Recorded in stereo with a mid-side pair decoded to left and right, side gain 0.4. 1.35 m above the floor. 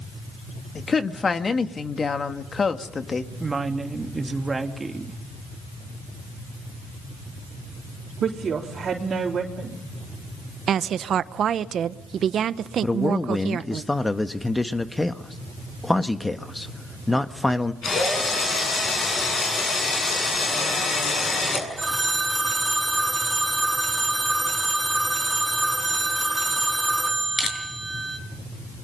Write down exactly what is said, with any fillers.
They couldn't find anything down on the coast that they... My name is Raggy. Frithiof had no weapon. As his heart quieted, he began to think more coherently. But a whirlwind is thought of as a condition of chaos, quasi-chaos, not final...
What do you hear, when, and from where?
0.8 s a woman speaking: 40° left, 2 m
3.4 s a woman speaking: 30° right, 3 m
8.2 s a woman speaking: 50° right, 3.5 m
10.7 s a woman speaking: 65° right, 1.1 m
12.8 s a man speaking: 20° left, 1.3 m
17.8 s a drill: 60° left, 8.5 m
21.8 s a phone ringing: 15° right, 7 m
27.4 s crushing: 35° left, 6.5 m